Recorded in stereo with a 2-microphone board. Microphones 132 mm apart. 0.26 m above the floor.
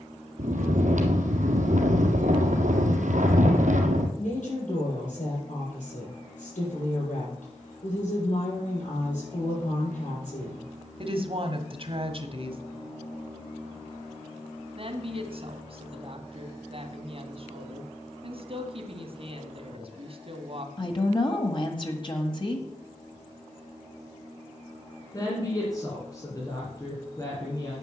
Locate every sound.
0.4 s snoring: 75° right (ahead or behind), 1.7 m
4.2 s a woman speaking: 70° left (ahead or behind), 7 m
11.0 s a woman speaking: 45° right (ahead or behind), 1.5 m
14.8 s a woman speaking: 45° right (ahead or behind), 1.8 m
20.8 s a woman speaking: 40° left (ahead or behind), 1.5 m
25.1 s a woman speaking: 30° left (ahead or behind), 2.5 m